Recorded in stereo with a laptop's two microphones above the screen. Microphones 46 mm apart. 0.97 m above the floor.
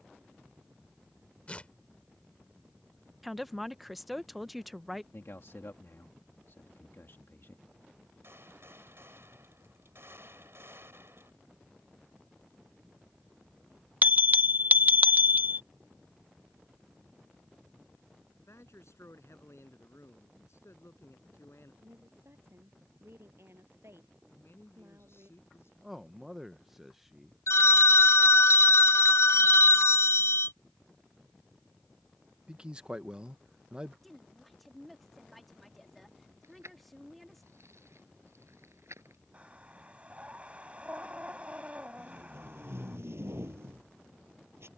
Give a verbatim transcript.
Count of Monte Cristo told you to write. I think I'll sit up now, said the concussion patient. Badger strode heavily into the room and stood looking at the two animals. Missus Sutton, reading Anna's face, smiled re- Oh, mother, says she. I think he's quite well, and I've... Delighted, most delighted, my dear sir. Can I go soon? We understand.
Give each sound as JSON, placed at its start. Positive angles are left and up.
{"t": 1.5, "sound": "tearing paper", "side_deg": 30}
{"t": 3.2, "sound": "a woman speaking", "side_deg": 0}
{"t": 5.1, "sound": "a man speaking", "side_deg": 70}
{"t": 8.2, "sound": "a gunshot", "side_deg": -65}
{"t": 14.0, "sound": "a bell", "side_deg": -40}
{"t": 18.4, "sound": "a man speaking", "side_deg": 90}
{"t": 21.8, "sound": "a woman speaking", "side_deg": -70}
{"t": 24.3, "sound": "a woman speaking", "side_deg": 60}
{"t": 25.8, "sound": "a man speaking", "side_deg": -5}
{"t": 27.5, "sound": "a phone ringing", "side_deg": 75}
{"t": 32.5, "sound": "a man speaking", "side_deg": -20}
{"t": 34.0, "sound": "a woman speaking", "side_deg": 0}
{"t": 36.4, "sound": "keys jangling", "side_deg": -85}
{"t": 39.3, "sound": "breathing", "side_deg": -30}
{"t": 42.0, "sound": "tape being pulled", "side_deg": -65}